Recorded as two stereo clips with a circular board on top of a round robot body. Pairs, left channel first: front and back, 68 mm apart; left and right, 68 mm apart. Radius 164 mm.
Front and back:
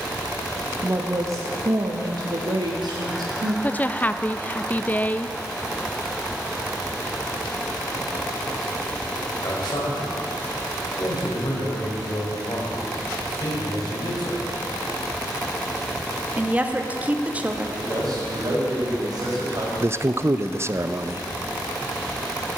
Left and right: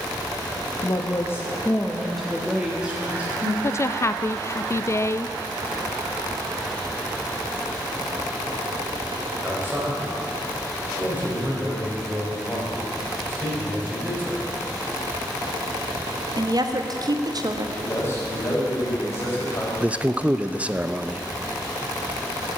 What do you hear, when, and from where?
0.8 s a woman speaking: 120° left, 1.1 m; by 3.5 s 160° right, 2.0 m
3.6 s a woman speaking: 60° left, 0.5 m
9.4 s a man speaking: 30° right, 5.5 m
16.4 s a woman speaking: 110° right, 1.4 m
17.8 s a man speaking: 145° left, 4 m
19.8 s a man speaking: 155° right, 0.7 m